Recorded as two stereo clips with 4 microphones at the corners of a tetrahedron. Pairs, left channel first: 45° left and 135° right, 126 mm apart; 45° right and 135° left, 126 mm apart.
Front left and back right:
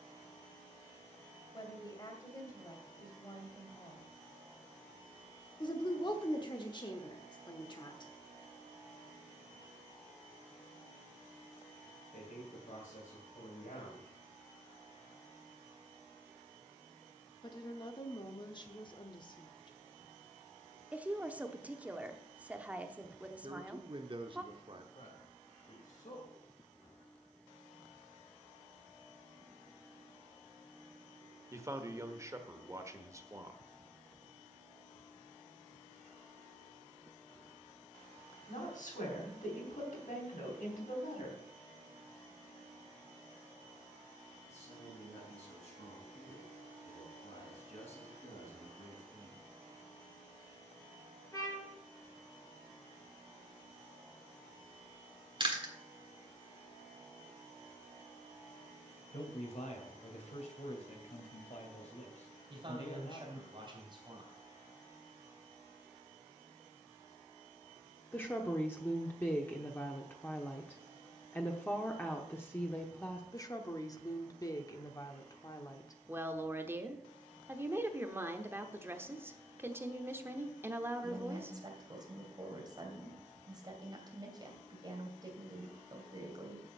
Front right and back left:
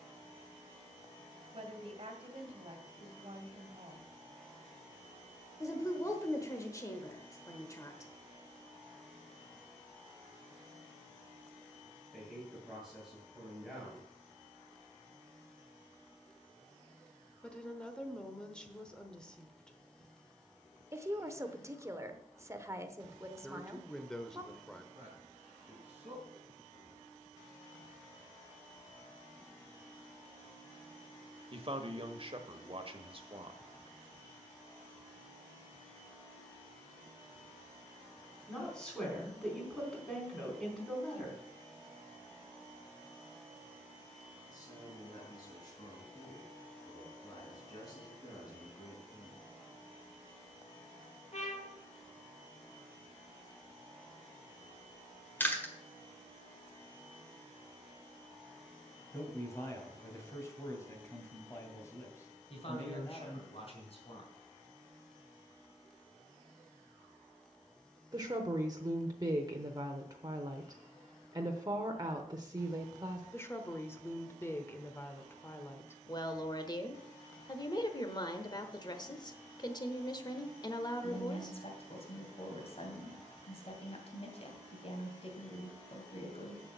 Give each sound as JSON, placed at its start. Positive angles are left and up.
{"t": 1.5, "sound": "a woman speaking", "azimuth_deg": 95, "distance_m": 2.0}
{"t": 5.6, "sound": "a woman speaking", "azimuth_deg": 5, "distance_m": 1.1}
{"t": 12.1, "sound": "a man speaking", "azimuth_deg": 45, "distance_m": 2.5}
{"t": 17.4, "sound": "a woman speaking", "azimuth_deg": 30, "distance_m": 1.0}
{"t": 20.9, "sound": "a woman speaking", "azimuth_deg": 160, "distance_m": 0.8}
{"t": 23.4, "sound": "a man speaking", "azimuth_deg": -130, "distance_m": 0.9}
{"t": 24.9, "sound": "a man speaking", "azimuth_deg": 60, "distance_m": 3.0}
{"t": 31.5, "sound": "a man speaking", "azimuth_deg": 165, "distance_m": 1.2}
{"t": 38.5, "sound": "a woman speaking", "azimuth_deg": 40, "distance_m": 4.0}
{"t": 44.5, "sound": "a man speaking", "azimuth_deg": 10, "distance_m": 4.5}
{"t": 51.3, "sound": "a trumpet", "azimuth_deg": -15, "distance_m": 1.6}
{"t": 55.4, "sound": "chewing", "azimuth_deg": -110, "distance_m": 1.6}
{"t": 59.1, "sound": "a man speaking", "azimuth_deg": 20, "distance_m": 2.5}
{"t": 62.5, "sound": "a man speaking", "azimuth_deg": -85, "distance_m": 3.5}
{"t": 68.1, "sound": "a woman speaking", "azimuth_deg": 110, "distance_m": 0.8}
{"t": 73.3, "sound": "a woman speaking", "azimuth_deg": 5, "distance_m": 1.0}
{"t": 76.1, "sound": "a woman speaking", "azimuth_deg": -75, "distance_m": 1.0}
{"t": 81.0, "sound": "a woman speaking", "azimuth_deg": -80, "distance_m": 2.5}